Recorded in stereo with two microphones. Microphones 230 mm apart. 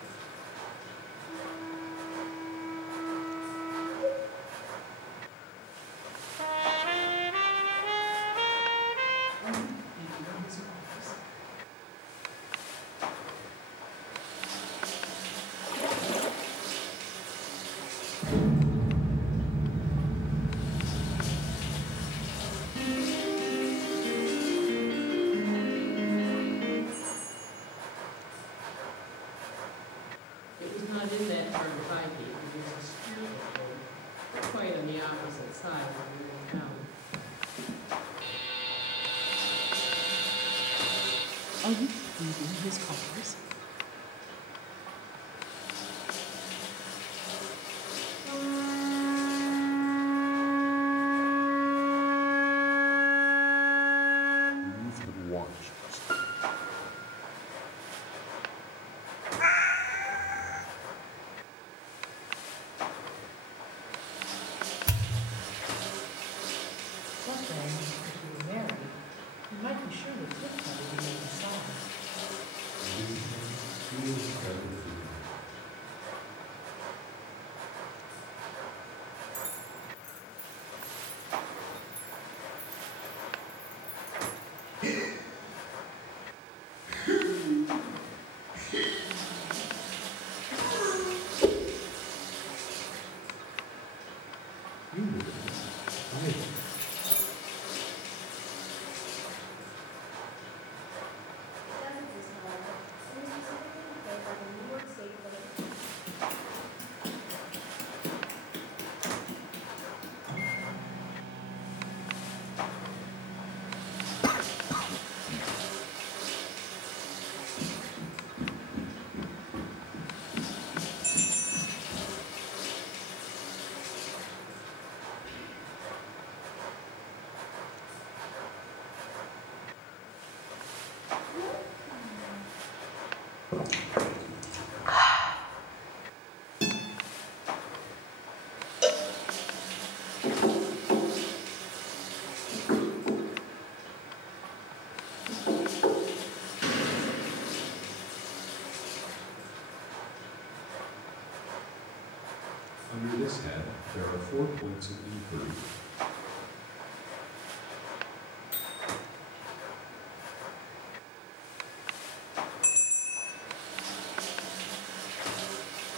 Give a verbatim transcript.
In that term five feet, because there's a street quite on the opposite side of the town. Are you reading his covers? Youth would watch us. If you were married, you might be sure that good cover would make a song. Under this head, there are four points of inquiry.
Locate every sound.
1.3 s a flute: centre (ahead or behind), 1.1 m
4.0 s a cowbell: 10° right (ahead or behind), 5.5 m
6.4 s a trumpet: 30° right (ahead or behind), 0.6 m
9.4 s a woman speaking: 55° right (ahead or behind), 4 m
15.6 s a splash: 25° left (ahead or behind), 0.5 m
18.2 s an explosion: 20° right (ahead or behind), 4 m
22.8 s a piano: 25° right (ahead or behind), 6 m
26.9 s a bell: 60° right (ahead or behind), 4 m
30.6 s a woman speaking: 75° left (ahead or behind), 2.5 m
36.5 s footsteps: 30° right (ahead or behind), 3.5 m; by 38.0 s 40° right (ahead or behind), 2 m
38.2 s a buzzer: 35° left (ahead or behind), 1.4 m
41.6 s a woman speaking: 30° right (ahead or behind), 0.6 m
48.2 s a flute: 10° right (ahead or behind), 1.2 m
54.6 s a man speaking: 30° left (ahead or behind), 0.7 m
56.1 s a piano: 20° left (ahead or behind), 0.8 m
59.4 s a cat meowing: 50° left (ahead or behind), 0.7 m
64.9 s a pop: 15° right (ahead or behind), 0.7 m
67.3 s a woman speaking: 30° right (ahead or behind), 2.5 m
72.8 s a man speaking: 50° right (ahead or behind), 6 m
79.3 s keys jangling: 50° left (ahead or behind), 4 m
84.8 s a gasp: 65° right (ahead or behind), 4 m
91.4 s a whoosh: 20° left (ahead or behind), 1.3 m
94.9 s a man speaking: 55° left (ahead or behind), 1.5 m
96.6 s keys jangling: 50° left (ahead or behind), 1.3 m
101.7 s a woman speaking: 20° right (ahead or behind), 4 m
105.6 s running footsteps: centre (ahead or behind), 3 m; by 110.1 s 45° right (ahead or behind), 3.5 m
110.2 s a microwave: 55° right (ahead or behind), 1.8 m
114.2 s a cough: 20° left (ahead or behind), 0.5 m
117.6 s footsteps: 60° right (ahead or behind), 3 m; by 122.0 s 65° right (ahead or behind), 5.5 m
121.0 s a bell: 55° right (ahead or behind), 1.6 m
125.2 s whispering: 35° right (ahead or behind), 6 m
131.3 s a child speaking: 20° left (ahead or behind), 3.5 m
133.5 s a pop: 15° left (ahead or behind), 1.3 m
136.6 s a guitar: 55° right (ahead or behind), 3 m
138.8 s a cowbell: 5° right (ahead or behind), 0.9 m
140.2 s knocking: 55° left (ahead or behind), 2 m
146.6 s a gunshot: 75° left (ahead or behind), 1.6 m
152.9 s a man speaking: 45° right (ahead or behind), 3.5 m
158.5 s a microwave: 10° right (ahead or behind), 3 m
162.6 s a bell: 45° left (ahead or behind), 0.5 m